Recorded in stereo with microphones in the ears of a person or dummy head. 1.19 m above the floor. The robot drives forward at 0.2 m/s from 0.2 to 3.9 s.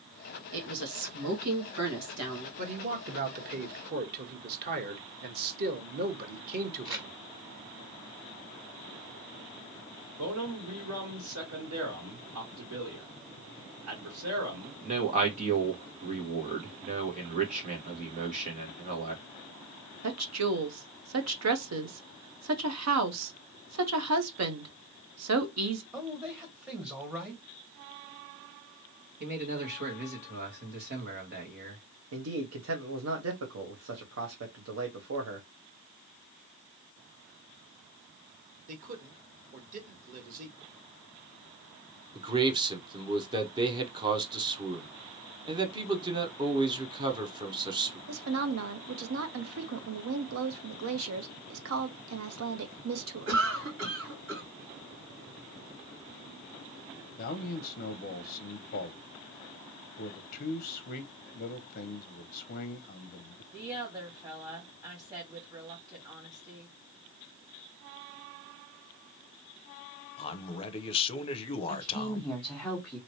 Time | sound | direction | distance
0.5 | a woman speaking | 70° right (ahead or behind) | 1.4 m
2.6 | a man speaking | 40° right (ahead or behind) | 1.3 m
6.8 | crumpling | 20° right (ahead or behind) | 1.3 m
10.2 | a man speaking | 85° right | 2 m
14.8 | a man speaking | 40° right (ahead or behind) | 1.4 m
20.0 | a woman speaking | 80° right | 0.9 m
25.9 | a man speaking | 10° right (ahead or behind) | 1.4 m
29.2 | a man speaking | 55° right (ahead or behind) | 1.5 m
32.1 | a man speaking | 80° right | 1.0 m
38.7 | a man speaking | 45° right (ahead or behind) | 1.3 m
42.1 | a man speaking | 25° right (ahead or behind) | 0.7 m
48.1 | a woman speaking | 70° right (ahead or behind) | 0.8 m
53.3 | a cough | 75° right (ahead or behind) | 2.5 m
57.2 | a man speaking | 50° left (ahead or behind) | 0.5 m
63.5 | a woman speaking | 25° right (ahead or behind) | 2 m
70.2 | a man speaking | 30° left (ahead or behind) | 0.5 m
71.7 | a woman speaking | centre (ahead or behind) | 1.0 m